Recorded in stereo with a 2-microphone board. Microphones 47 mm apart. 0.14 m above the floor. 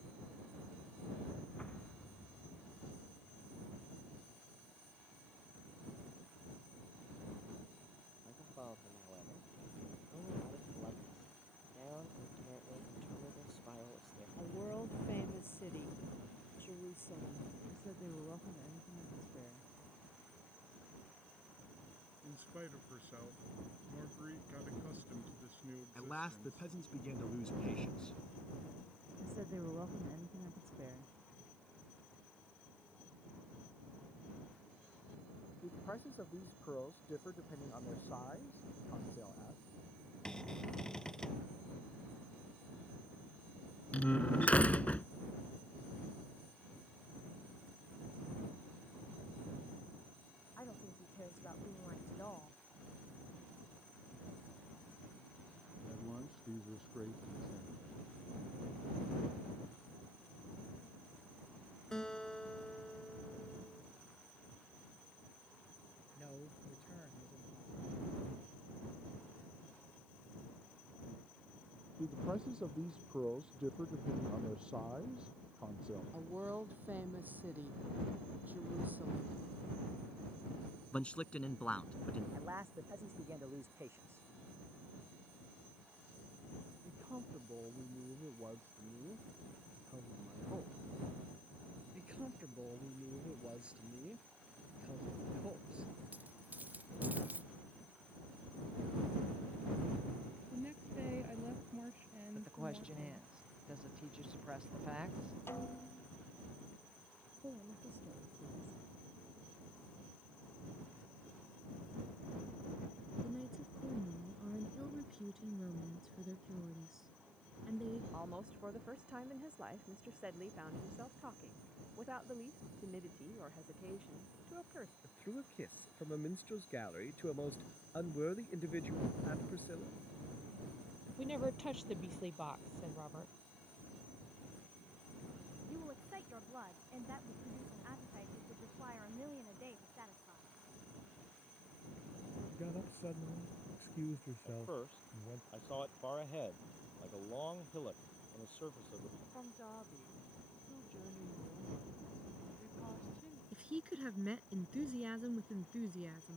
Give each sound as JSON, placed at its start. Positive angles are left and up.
{"t": 1.6, "sound": "an explosion", "side_deg": 25}
{"t": 8.2, "sound": "a man speaking", "side_deg": 0}
{"t": 14.4, "sound": "a woman speaking", "side_deg": 55}
{"t": 17.7, "sound": "a woman speaking", "side_deg": 15}
{"t": 22.2, "sound": "a man speaking", "side_deg": -40}
{"t": 25.9, "sound": "a man speaking", "side_deg": 20}
{"t": 29.2, "sound": "a woman speaking", "side_deg": -80}
{"t": 35.6, "sound": "a man speaking", "side_deg": 40}
{"t": 40.2, "sound": "a cupboard door", "side_deg": 15}
{"t": 43.9, "sound": "a door slam", "side_deg": 35}
{"t": 50.6, "sound": "a woman speaking", "side_deg": 65}
{"t": 55.9, "sound": "a man speaking", "side_deg": -5}
{"t": 61.9, "sound": "a guitar", "side_deg": 15}
{"t": 66.2, "sound": "a man speaking", "side_deg": 15}
{"t": 72.0, "sound": "a man speaking", "side_deg": -20}
{"t": 76.1, "sound": "a woman speaking", "side_deg": -40}
{"t": 80.9, "sound": "a man speaking", "side_deg": 25}
{"t": 82.3, "sound": "a man speaking", "side_deg": -65}
{"t": 86.8, "sound": "a man speaking", "side_deg": -70}
{"t": 91.9, "sound": "a man speaking", "side_deg": -25}
{"t": 96.1, "sound": "a dropped coin", "side_deg": -40}
{"t": 100.5, "sound": "a woman speaking", "side_deg": -40}
{"t": 102.3, "sound": "a woman speaking", "side_deg": -20}
{"t": 105.5, "sound": "a snare drum", "side_deg": 60}
{"t": 107.4, "sound": "a woman speaking", "side_deg": -50}
{"t": 113.2, "sound": "a woman speaking", "side_deg": -10}
{"t": 118.1, "sound": "a woman speaking", "side_deg": -25}
{"t": 125.0, "sound": "a man speaking", "side_deg": 40}
{"t": 131.2, "sound": "a woman speaking", "side_deg": -10}
{"t": 135.7, "sound": "a woman speaking", "side_deg": -55}
{"t": 142.5, "sound": "a man speaking", "side_deg": 50}
{"t": 144.4, "sound": "a man speaking", "side_deg": 30}
{"t": 149.3, "sound": "a woman speaking", "side_deg": 25}
{"t": 153.5, "sound": "a woman speaking", "side_deg": -25}